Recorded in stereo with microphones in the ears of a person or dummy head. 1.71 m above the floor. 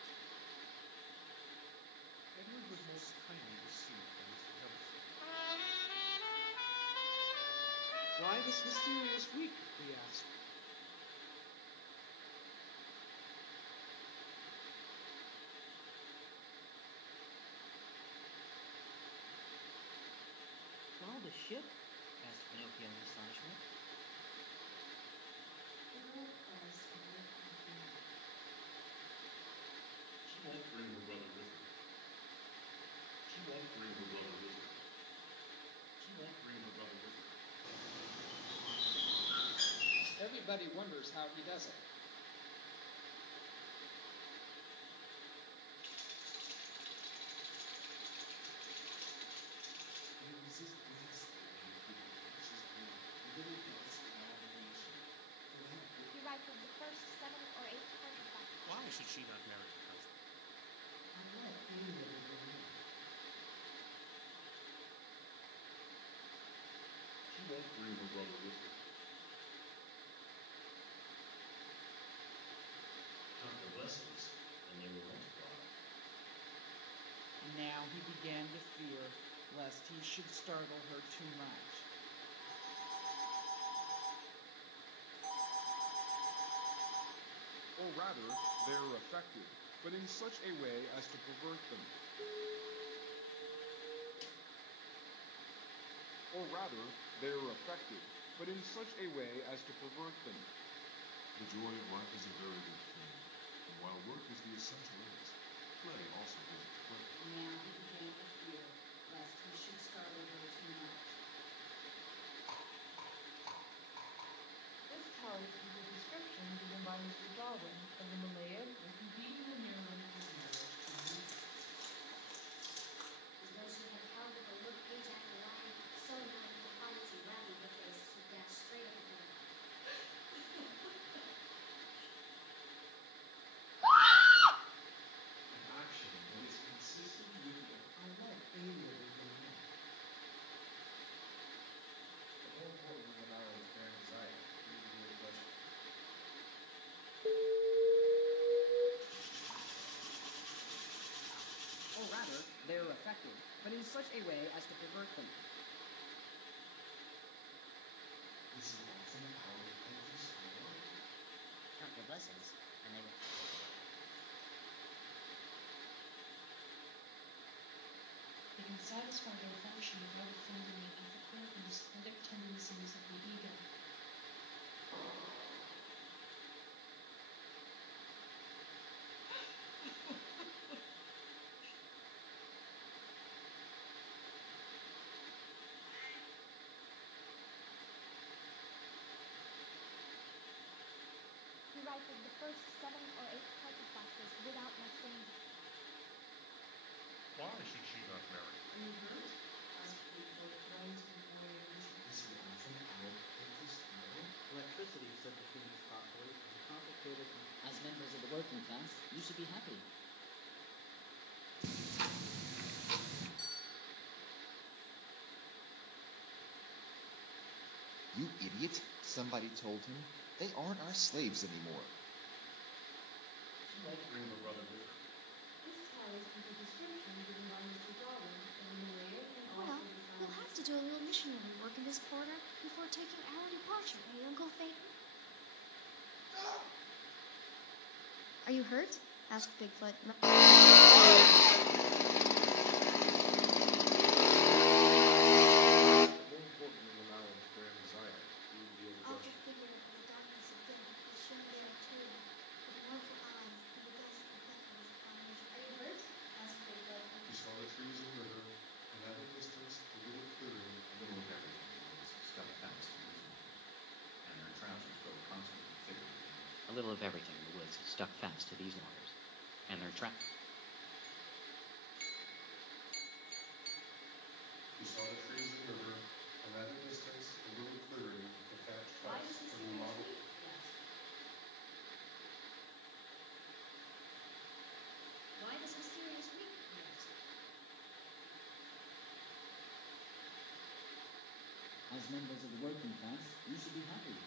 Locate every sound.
2.3 s a man speaking: 45° right (ahead or behind), 0.9 m
5.2 s a trumpet: 20° left (ahead or behind), 1.5 m
8.2 s a woman speaking: 55° left (ahead or behind), 0.9 m
21.0 s a man speaking: 5° left (ahead or behind), 0.8 m
25.9 s a woman speaking: centre (ahead or behind), 5.5 m
30.3 s a man speaking: centre (ahead or behind), 5 m
33.3 s a man speaking: 45° right (ahead or behind), 4.5 m
36.0 s a man speaking: 80° right, 2.5 m
37.6 s a bird: 5° left (ahead or behind), 5 m
40.2 s a woman speaking: 25° left (ahead or behind), 1.4 m
45.8 s a rattle: 15° right (ahead or behind), 2.5 m
50.2 s a man speaking: 55° right (ahead or behind), 4 m
56.1 s a woman speaking: centre (ahead or behind), 1.1 m
58.7 s a man speaking: 85° right, 0.5 m
61.1 s a man speaking: 80° right, 2 m
67.3 s a man speaking: 35° left (ahead or behind), 1.4 m
73.4 s a man speaking: 5° left (ahead or behind), 7.5 m
77.4 s a woman speaking: 35° right (ahead or behind), 0.5 m
82.4 s a phone ringing: 60° right (ahead or behind), 5.5 m
87.8 s a man speaking: 70° right (ahead or behind), 0.5 m
92.2 s an alarm: 40° right (ahead or behind), 7 m
94.2 s a snare drum: 35° left (ahead or behind), 1.1 m
96.3 s a man speaking: centre (ahead or behind), 0.7 m
101.4 s a man speaking: 55° left (ahead or behind), 1.4 m
107.2 s a woman speaking: 15° right (ahead or behind), 6 m
112.5 s a rattle: 25° right (ahead or behind), 8 m
114.9 s a woman speaking: 10° left (ahead or behind), 1.4 m
118.8 s a woman speaking: 65° right (ahead or behind), 2.5 m
120.2 s frying: 25° right (ahead or behind), 2 m
123.4 s a woman speaking: 65° right (ahead or behind), 6 m
129.8 s a giggle: 60° right (ahead or behind), 4 m
133.8 s a scream: 10° right (ahead or behind), 0.5 m
135.5 s a man speaking: 45° right (ahead or behind), 4.5 m
138.0 s a man speaking: 65° right (ahead or behind), 2.5 m
142.4 s a man speaking: 25° right (ahead or behind), 3.5 m
147.2 s an alarm: 45° right (ahead or behind), 2.5 m
149.0 s cutlery clinking: 5° left (ahead or behind), 2.5 m
151.9 s a man speaking: 70° left (ahead or behind), 0.6 m
158.5 s a man speaking: 5° right (ahead or behind), 6.5 m
161.8 s a man speaking: 10° left (ahead or behind), 0.7 m
163.2 s a gunshot: 25° right (ahead or behind), 3.5 m
168.6 s a woman speaking: 45° right (ahead or behind), 2.5 m
174.9 s an explosion: 40° right (ahead or behind), 1.5 m
179.3 s a giggle: 35° left (ahead or behind), 1.2 m
185.8 s a cat meowing: 55° right (ahead or behind), 6 m
191.7 s a woman speaking: centre (ahead or behind), 0.5 m
197.4 s a man speaking: 10° left (ahead or behind), 1.5 m
198.7 s a woman speaking: 70° right (ahead or behind), 6 m
202.0 s a man speaking: 5° left (ahead or behind), 8 m
204.5 s a man speaking: 15° left (ahead or behind), 1.0 m
207.6 s a man speaking: centre (ahead or behind), 1.1 m
211.6 s ticking: 65° right (ahead or behind), 0.9 m
213.4 s a bell: 5° right (ahead or behind), 1.2 m
218.1 s a man speaking: 25° right (ahead or behind), 0.6 m
223.7 s a man speaking: 15° right (ahead or behind), 3.5 m
225.6 s a woman speaking: 45° right (ahead or behind), 7 m
229.6 s a woman speaking: 65° right (ahead or behind), 0.7 m
236.3 s a shout: 25° right (ahead or behind), 1.5 m
238.5 s a woman speaking: 65° left (ahead or behind), 0.5 m
240.2 s a drill: 10° left (ahead or behind), 0.6 m
246.2 s a man speaking: 5° right (ahead or behind), 2.5 m
248.9 s a woman speaking: 85° right, 1.8 m
255.5 s a woman speaking: 15° right (ahead or behind), 9 m
257.3 s a man speaking: 20° left (ahead or behind), 4.5 m
260.9 s a man speaking: 20° right (ahead or behind), 5 m
266.7 s a man speaking: 5° right (ahead or behind), 0.6 m
270.2 s a clink: 30° right (ahead or behind), 1.3 m
274.8 s a man speaking: 40° right (ahead or behind), 6 m
279.0 s a woman speaking: 20° right (ahead or behind), 6.5 m
285.4 s a woman speaking: 65° right (ahead or behind), 2.5 m
291.9 s a man speaking: 15° left (ahead or behind), 1.3 m